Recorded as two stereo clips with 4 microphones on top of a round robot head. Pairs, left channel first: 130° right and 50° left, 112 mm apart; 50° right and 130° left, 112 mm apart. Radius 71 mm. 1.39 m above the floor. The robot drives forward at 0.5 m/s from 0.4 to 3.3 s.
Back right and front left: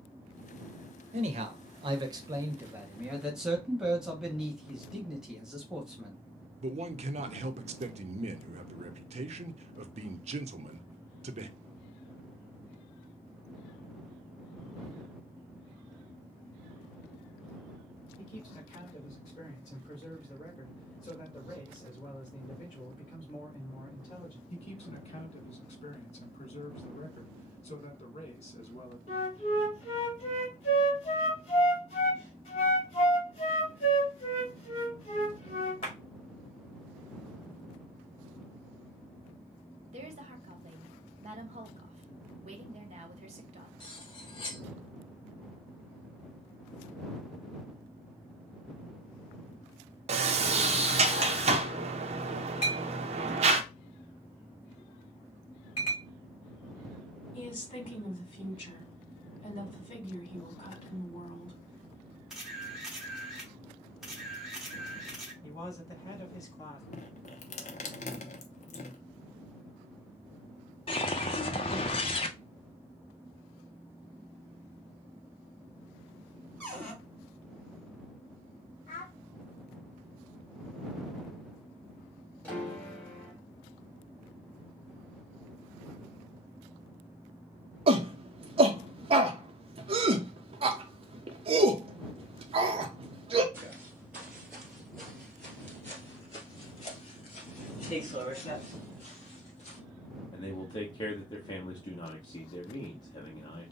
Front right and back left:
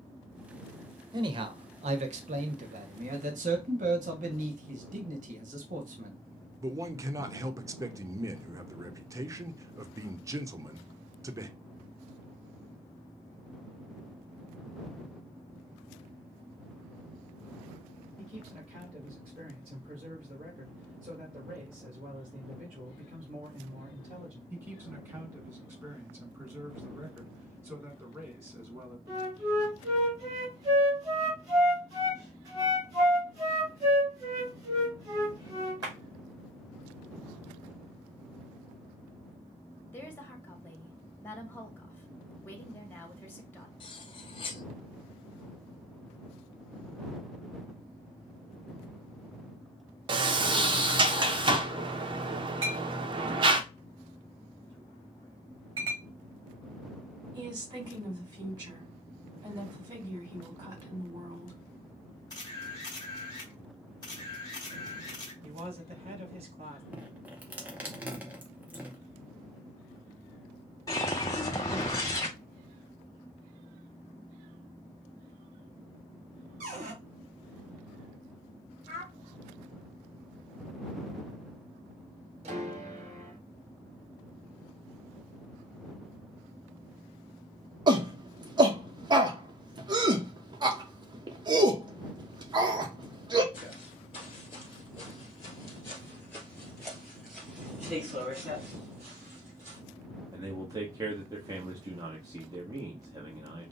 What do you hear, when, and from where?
1.1 s a man speaking: 75° left, 0.9 m; by 6.2 s 135° left, 1.2 m
6.6 s a man speaking: 70° left, 0.7 m
18.2 s a man speaking: 170° left, 2.5 m
24.5 s a man speaking: 160° right, 1.9 m
29.1 s a flute: 170° right, 1.9 m
35.8 s a clap: 175° right, 1.9 m
39.9 s a woman speaking: 25° left, 1.4 m
43.8 s cutlery clinking: 90° right, 0.7 m
50.1 s a sliding door: 85° left, 0.6 m
52.6 s a clink: straight behind, 3.5 m
57.3 s a woman speaking: 175° right, 2.5 m
62.3 s a camera shutter: 30° right, 1.0 m
65.4 s a man speaking: 170° left, 1.2 m
66.9 s dripping: 155° right, 0.6 m
70.9 s a whoosh: 105° right, 0.6 m
76.6 s a cupboard door: 155° left, 2 m
78.9 s a child speaking: straight behind, 2.5 m
82.4 s a piano: 150° left, 1.8 m
87.9 s a shout: 80° left, 0.6 m
93.5 s footsteps: 20° right, 2.0 m; by 99.8 s 165° right, 2.5 m
100.3 s a man speaking: 175° right, 0.9 m